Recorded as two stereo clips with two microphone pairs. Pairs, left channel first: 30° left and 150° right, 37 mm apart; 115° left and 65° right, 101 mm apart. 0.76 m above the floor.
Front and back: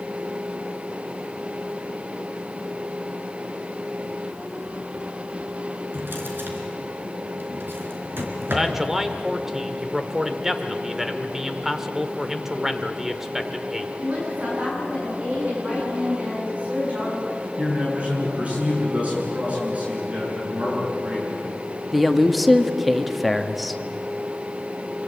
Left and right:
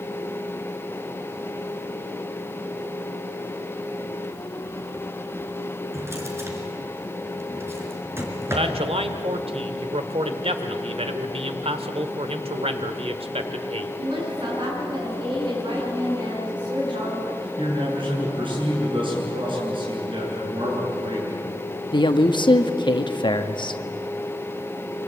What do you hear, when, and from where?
5.9 s a drawer: 130° right, 4 m
8.5 s a man speaking: 75° right, 1.9 m
14.0 s a woman speaking: 105° right, 9.5 m
17.6 s a man speaking: 100° right, 9.5 m
21.9 s a woman speaking: 120° left, 1.3 m